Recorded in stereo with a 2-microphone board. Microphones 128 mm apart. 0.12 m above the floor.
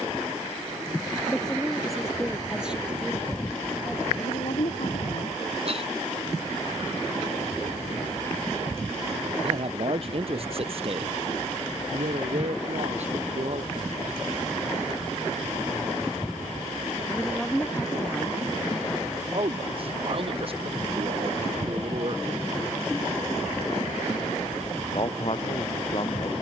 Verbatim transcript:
But for me, this is good as she stays with me. But we rarely have that conversation. I have large interests at stake. You're a real flash with dual identities. We rarely have that. Oh, yes. I only just picked you up from school a little early. Ball talk ends abruptly.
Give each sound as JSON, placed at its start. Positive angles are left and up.
{"t": 1.3, "sound": "a woman speaking", "side_deg": 10}
{"t": 4.2, "sound": "a woman speaking", "side_deg": 65}
{"t": 5.7, "sound": "a cough", "side_deg": -50}
{"t": 9.4, "sound": "a man speaking", "side_deg": -50}
{"t": 11.9, "sound": "a man speaking", "side_deg": -60}
{"t": 17.1, "sound": "a woman speaking", "side_deg": 5}
{"t": 19.3, "sound": "a man speaking", "side_deg": -45}
{"t": 24.9, "sound": "a man speaking", "side_deg": 45}